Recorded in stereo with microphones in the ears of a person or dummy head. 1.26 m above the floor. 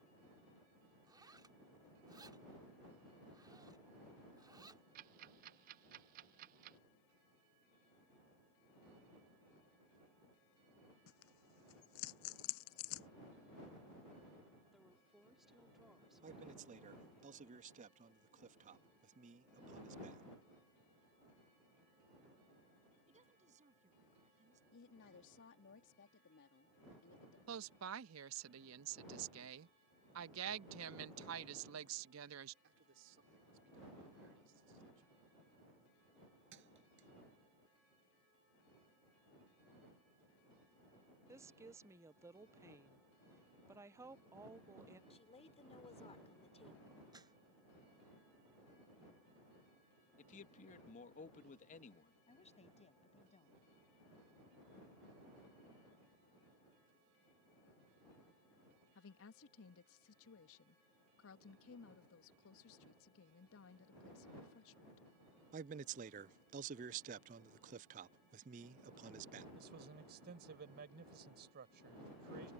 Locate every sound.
1.1 s a zipper: 20° right (ahead or behind)
5.0 s ticking: 45° right (ahead or behind)
11.1 s tearing paper: 85° left
14.7 s a woman speaking: 5° right (ahead or behind)
16.2 s a man speaking: 45° right (ahead or behind)
23.1 s a woman speaking: 40° right (ahead or behind)
24.7 s a woman speaking: 65° left (ahead or behind)
27.5 s a woman speaking: 90° right
32.6 s a man speaking: 75° right (ahead or behind)
36.5 s a thud: 75° right (ahead or behind)
41.3 s a woman speaking: 15° right (ahead or behind)
45.1 s a woman speaking: 35° left (ahead or behind)
47.1 s a clap: 25° right (ahead or behind)
50.2 s a man speaking: 45° left (ahead or behind)
52.3 s a woman speaking: 35° left (ahead or behind)
59.0 s a woman speaking: 70° left (ahead or behind)
65.5 s a man speaking: 40° right (ahead or behind)
69.5 s a man speaking: 65° right (ahead or behind)